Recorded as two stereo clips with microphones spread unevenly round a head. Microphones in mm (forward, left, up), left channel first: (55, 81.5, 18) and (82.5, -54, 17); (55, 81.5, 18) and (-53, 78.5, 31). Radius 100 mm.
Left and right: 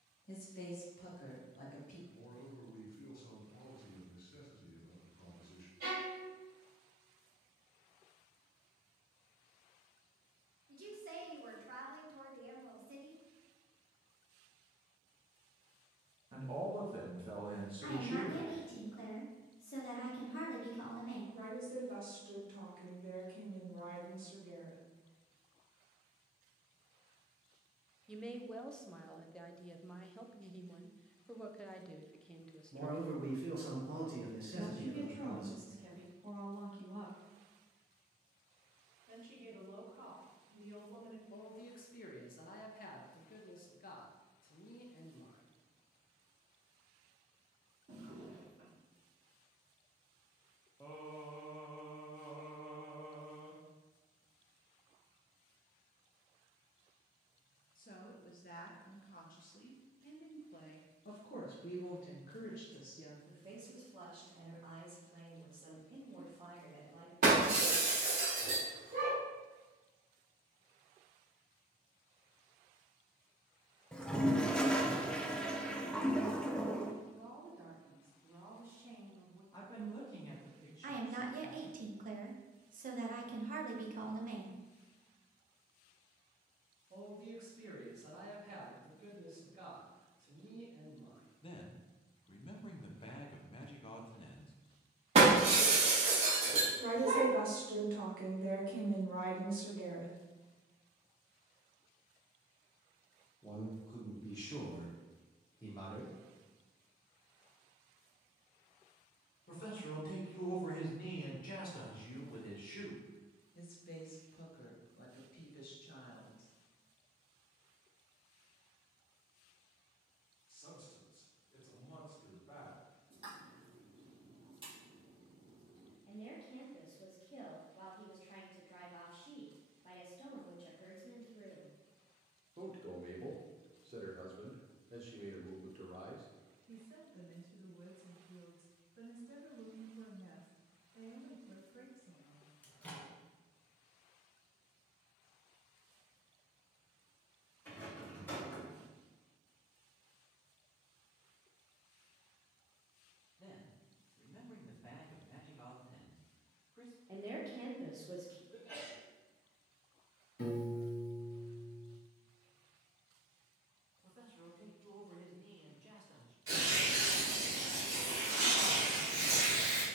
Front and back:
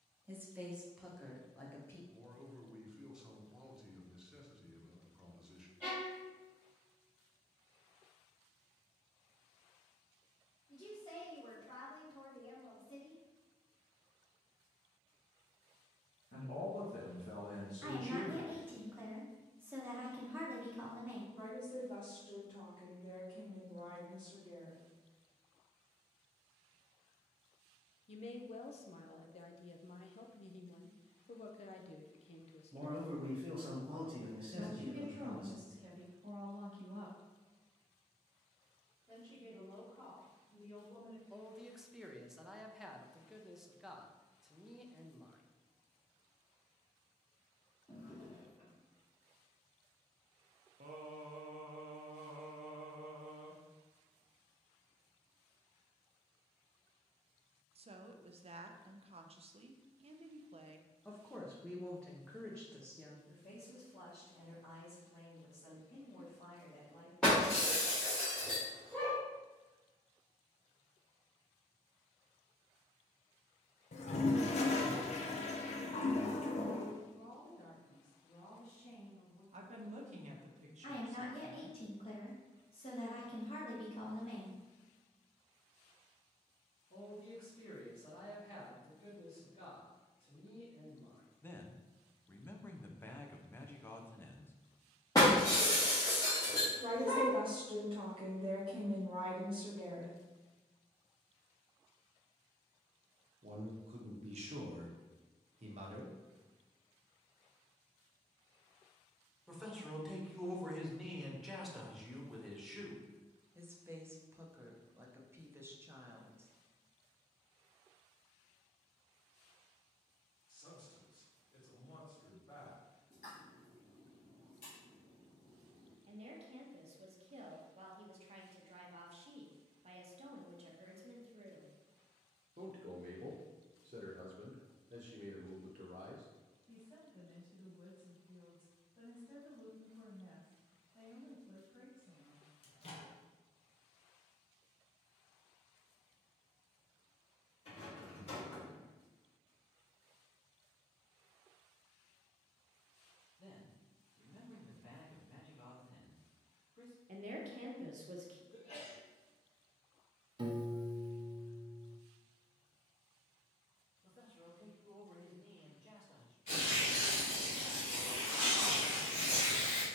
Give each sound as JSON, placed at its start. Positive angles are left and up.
{"t": 0.3, "sound": "a woman speaking", "azimuth_deg": 115, "distance_m": 1.4}
{"t": 2.1, "sound": "a man speaking", "azimuth_deg": 100, "distance_m": 1.2}
{"t": 5.8, "sound": "a violin", "azimuth_deg": -80, "distance_m": 1.5}
{"t": 10.7, "sound": "a woman speaking", "azimuth_deg": -70, "distance_m": 1.2}
{"t": 16.3, "sound": "a man speaking", "azimuth_deg": -25, "distance_m": 1.0}
{"t": 17.8, "sound": "a woman speaking", "azimuth_deg": 110, "distance_m": 1.0}
{"t": 21.3, "sound": "a woman speaking", "azimuth_deg": -65, "distance_m": 1.7}
{"t": 28.1, "sound": "a woman speaking", "azimuth_deg": 20, "distance_m": 0.5}
{"t": 32.7, "sound": "a man speaking", "azimuth_deg": -115, "distance_m": 0.9}
{"t": 34.5, "sound": "a woman speaking", "azimuth_deg": -140, "distance_m": 0.9}
{"t": 39.1, "sound": "a woman speaking", "azimuth_deg": -75, "distance_m": 1.2}
{"t": 41.3, "sound": "a man speaking", "azimuth_deg": 90, "distance_m": 0.7}
{"t": 47.9, "sound": "a drawer", "azimuth_deg": -60, "distance_m": 1.6}
{"t": 50.8, "sound": "singing", "azimuth_deg": 180, "distance_m": 0.5}
{"t": 57.8, "sound": "a woman speaking", "azimuth_deg": 150, "distance_m": 0.5}
{"t": 61.0, "sound": "a woman speaking", "azimuth_deg": 85, "distance_m": 0.8}
{"t": 63.3, "sound": "a woman speaking", "azimuth_deg": -25, "distance_m": 1.8}
{"t": 67.2, "sound": "breaking glass", "azimuth_deg": -90, "distance_m": 1.1}
{"t": 73.9, "sound": "a toilet flushing", "azimuth_deg": 15, "distance_m": 0.6}
{"t": 77.1, "sound": "a woman speaking", "azimuth_deg": -5, "distance_m": 1.9}
{"t": 79.5, "sound": "a woman speaking", "azimuth_deg": 175, "distance_m": 0.8}
{"t": 80.8, "sound": "a woman speaking", "azimuth_deg": -55, "distance_m": 0.8}
{"t": 86.9, "sound": "a man speaking", "azimuth_deg": -45, "distance_m": 1.6}
{"t": 91.4, "sound": "a man speaking", "azimuth_deg": 75, "distance_m": 0.5}
{"t": 95.2, "sound": "breaking glass", "azimuth_deg": -70, "distance_m": 1.0}
{"t": 96.8, "sound": "a woman speaking", "azimuth_deg": -120, "distance_m": 0.8}
{"t": 103.4, "sound": "a man speaking", "azimuth_deg": 175, "distance_m": 0.8}
{"t": 109.5, "sound": "a man speaking", "azimuth_deg": 90, "distance_m": 1.4}
{"t": 113.5, "sound": "a woman speaking", "azimuth_deg": 115, "distance_m": 0.9}
{"t": 120.5, "sound": "a man speaking", "azimuth_deg": 50, "distance_m": 1.9}
{"t": 123.1, "sound": "a pop", "azimuth_deg": -30, "distance_m": 1.8}
{"t": 126.1, "sound": "a woman speaking", "azimuth_deg": 165, "distance_m": 0.8}
{"t": 132.6, "sound": "a man speaking", "azimuth_deg": -140, "distance_m": 0.7}
{"t": 136.7, "sound": "a woman speaking", "azimuth_deg": -80, "distance_m": 1.6}
{"t": 142.6, "sound": "a microwave", "azimuth_deg": 25, "distance_m": 0.9}
{"t": 147.7, "sound": "a rattle", "azimuth_deg": 25, "distance_m": 1.8}
{"t": 153.4, "sound": "a man speaking", "azimuth_deg": 30, "distance_m": 1.1}
{"t": 157.1, "sound": "a woman speaking", "azimuth_deg": -150, "distance_m": 0.6}
{"t": 158.5, "sound": "a sneeze", "azimuth_deg": 25, "distance_m": 1.6}
{"t": 160.4, "sound": "a piano", "azimuth_deg": 140, "distance_m": 0.7}
{"t": 164.0, "sound": "a man speaking", "azimuth_deg": -50, "distance_m": 1.9}
{"t": 166.5, "sound": "tearing paper", "azimuth_deg": -20, "distance_m": 1.9}